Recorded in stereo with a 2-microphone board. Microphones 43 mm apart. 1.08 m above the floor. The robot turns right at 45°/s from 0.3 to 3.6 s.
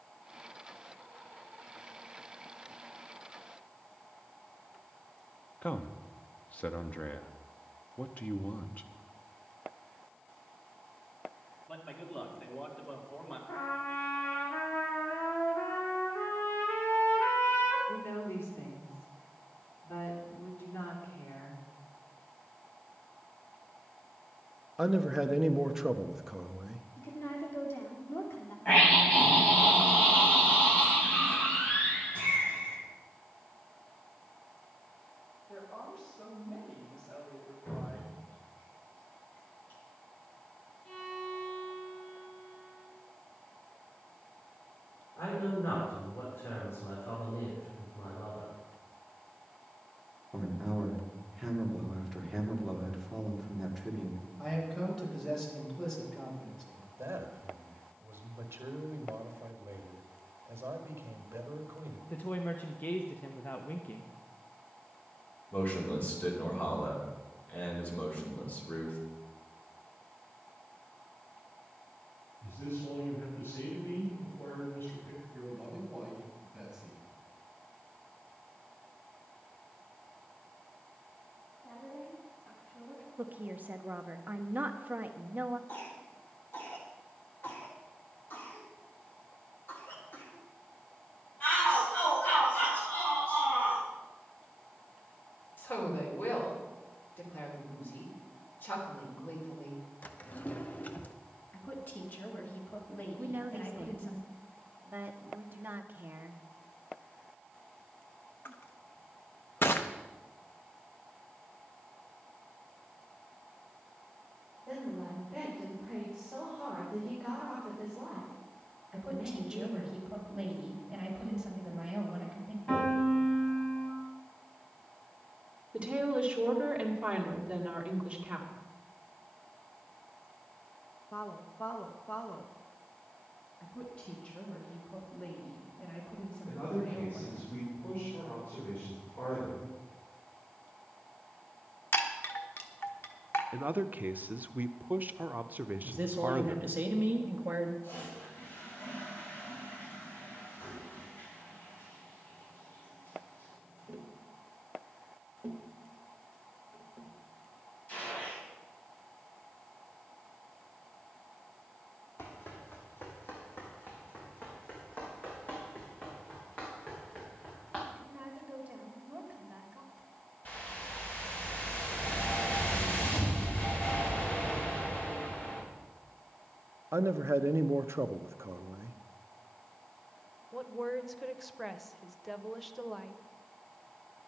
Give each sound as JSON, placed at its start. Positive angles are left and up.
{"t": 5.6, "sound": "a man speaking", "side_deg": 40, "distance_m": 0.6}
{"t": 11.7, "sound": "a man speaking", "side_deg": 20, "distance_m": 1.9}
{"t": 13.5, "sound": "a trumpet", "side_deg": 75, "distance_m": 2.5}
{"t": 17.9, "sound": "a woman speaking", "side_deg": 75, "distance_m": 3.5}
{"t": 24.8, "sound": "a man speaking", "side_deg": -10, "distance_m": 0.7}
{"t": 27.0, "sound": "a woman speaking", "side_deg": 75, "distance_m": 2.5}
{"t": 28.6, "sound": "a scream", "side_deg": 35, "distance_m": 7.5}
{"t": 35.5, "sound": "a woman speaking", "side_deg": 15, "distance_m": 5.0}
{"t": 37.6, "sound": "dripping", "side_deg": 50, "distance_m": 5.5}
{"t": 40.9, "sound": "a violin", "side_deg": 20, "distance_m": 4.0}
{"t": 45.2, "sound": "a man speaking", "side_deg": 80, "distance_m": 4.0}
{"t": 50.3, "sound": "a man speaking", "side_deg": 0, "distance_m": 2.0}
{"t": 54.4, "sound": "a man speaking", "side_deg": 10, "distance_m": 4.0}
{"t": 57.0, "sound": "a man speaking", "side_deg": -80, "distance_m": 1.6}
{"t": 62.1, "sound": "a woman speaking", "side_deg": 45, "distance_m": 0.7}
{"t": 65.5, "sound": "a man speaking", "side_deg": 40, "distance_m": 3.0}
{"t": 72.4, "sound": "a man speaking", "side_deg": 80, "distance_m": 4.0}
{"t": 75.3, "sound": "a man speaking", "side_deg": -5, "distance_m": 6.5}
{"t": 81.6, "sound": "a woman speaking", "side_deg": 45, "distance_m": 6.5}
{"t": 83.2, "sound": "a woman speaking", "side_deg": -40, "distance_m": 1.0}
{"t": 85.7, "sound": "a cough", "side_deg": 55, "distance_m": 3.5}
{"t": 91.4, "sound": "a shout", "side_deg": 40, "distance_m": 6.5}
{"t": 95.6, "sound": "a woman speaking", "side_deg": 55, "distance_m": 3.5}
{"t": 100.0, "sound": "a drawer", "side_deg": 40, "distance_m": 0.7}
{"t": 101.5, "sound": "a woman speaking", "side_deg": 45, "distance_m": 2.5}
{"t": 103.2, "sound": "a woman speaking", "side_deg": -55, "distance_m": 0.8}
{"t": 108.5, "sound": "crushing", "side_deg": 60, "distance_m": 0.8}
{"t": 114.7, "sound": "a woman speaking", "side_deg": 10, "distance_m": 4.0}
{"t": 118.9, "sound": "a woman speaking", "side_deg": -10, "distance_m": 4.5}
{"t": 122.7, "sound": "a piano", "side_deg": 25, "distance_m": 6.5}
{"t": 125.7, "sound": "a woman speaking", "side_deg": -30, "distance_m": 2.0}
{"t": 131.1, "sound": "a woman speaking", "side_deg": 55, "distance_m": 0.7}
{"t": 133.6, "sound": "a woman speaking", "side_deg": 30, "distance_m": 1.8}
{"t": 136.5, "sound": "a man speaking", "side_deg": 45, "distance_m": 4.0}
{"t": 141.9, "sound": "a chime", "side_deg": 65, "distance_m": 1.1}
{"t": 143.5, "sound": "a man speaking", "side_deg": -40, "distance_m": 0.5}
{"t": 145.8, "sound": "a man speaking", "side_deg": -50, "distance_m": 1.4}
{"t": 147.8, "sound": "a toilet flushing", "side_deg": 65, "distance_m": 6.5}
{"t": 153.9, "sound": "tapping", "side_deg": -50, "distance_m": 1.2}
{"t": 157.9, "sound": "a gunshot", "side_deg": 40, "distance_m": 7.0}
{"t": 162.2, "sound": "running footsteps", "side_deg": 65, "distance_m": 2.5}
{"t": 167.9, "sound": "a woman speaking", "side_deg": -35, "distance_m": 2.0}
{"t": 170.4, "sound": "a whoosh", "side_deg": 40, "distance_m": 3.0}
{"t": 176.9, "sound": "a man speaking", "side_deg": -80, "distance_m": 0.6}
{"t": 180.5, "sound": "a woman speaking", "side_deg": 5, "distance_m": 0.7}